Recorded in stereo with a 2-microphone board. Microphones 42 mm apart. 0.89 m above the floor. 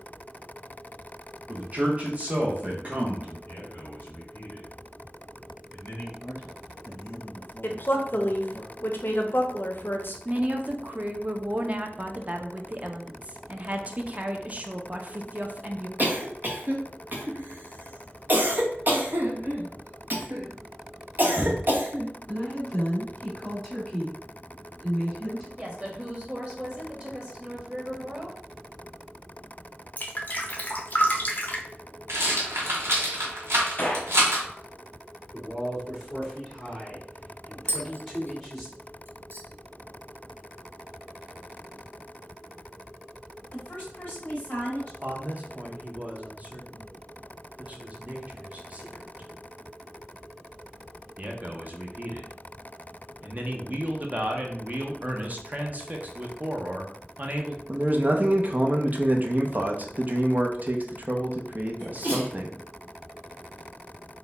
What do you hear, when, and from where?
1.5 s a man speaking: 35° right (ahead or behind), 1.0 m
3.5 s a man speaking: 45° left (ahead or behind), 1.8 m
6.2 s a man speaking: 60° left (ahead or behind), 0.9 m
7.6 s a woman speaking: 50° left (ahead or behind), 0.7 m
10.2 s a woman speaking: 35° right (ahead or behind), 0.6 m
16.0 s a cough: 50° right (ahead or behind), 1.0 m
22.3 s a woman speaking: 5° left (ahead or behind), 2 m
25.6 s a woman speaking: 25° right (ahead or behind), 1.2 m
30.0 s dripping: 35° left (ahead or behind), 0.7 m
32.1 s a rattle: 90° right, 1.6 m
33.8 s a gunshot: 40° left (ahead or behind), 1.1 m
35.3 s a man speaking: 10° left (ahead or behind), 1.8 m
37.7 s tapping: 60° right (ahead or behind), 0.6 m
43.5 s a woman speaking: 35° left (ahead or behind), 1.8 m
45.0 s a man speaking: 35° right (ahead or behind), 0.8 m
51.2 s a man speaking: 40° right (ahead or behind), 0.7 m
57.7 s a man speaking: 45° right (ahead or behind), 0.6 m
61.8 s a sneeze: 55° right (ahead or behind), 2.0 m